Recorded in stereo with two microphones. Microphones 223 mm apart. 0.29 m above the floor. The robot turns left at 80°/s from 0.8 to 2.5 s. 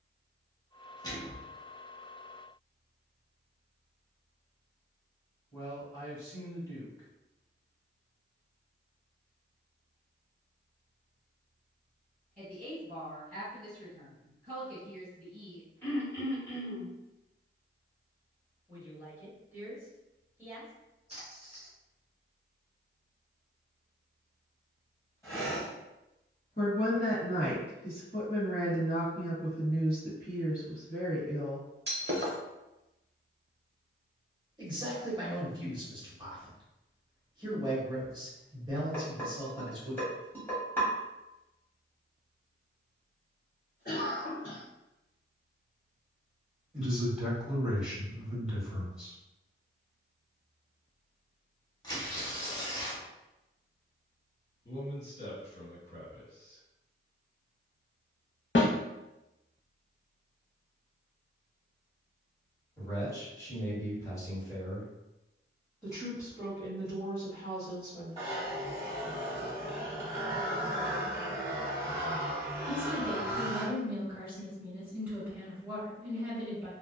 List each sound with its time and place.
1.0 s a microwave: 150° left, 0.8 m; by 1.4 s 120° left, 0.8 m
5.5 s a man speaking: 15° left (ahead or behind), 1.5 m
12.4 s a woman speaking: 40° right (ahead or behind), 1.7 m
15.8 s throat clearing: 10° left (ahead or behind), 1.8 m
18.7 s a woman speaking: 10° right (ahead or behind), 1.4 m
21.1 s a splash: 25° right (ahead or behind), 1.3 m
25.2 s breathing: 15° left (ahead or behind), 1.5 m
26.6 s a woman speaking: 40° left (ahead or behind), 1.6 m
31.9 s breaking glass: 50° right (ahead or behind), 0.6 m
34.6 s a man speaking: 20° right (ahead or behind), 1.0 m
38.9 s dishes clattering: 10° left (ahead or behind), 0.9 m
43.9 s a cough: 45° left (ahead or behind), 1.5 m
46.7 s a man speaking: 5° right (ahead or behind), 1.4 m
51.8 s tearing paper: 20° left (ahead or behind), 0.7 m
54.6 s a man speaking: 45° left (ahead or behind), 1.9 m
58.5 s a snare drum: 55° left (ahead or behind), 0.5 m
62.8 s a man speaking: 15° left (ahead or behind), 1.5 m
65.8 s a woman speaking: 15° left (ahead or behind), 1.1 m
68.2 s a zipper: 25° left (ahead or behind), 1.5 m
72.7 s a woman speaking: 10° right (ahead or behind), 1.6 m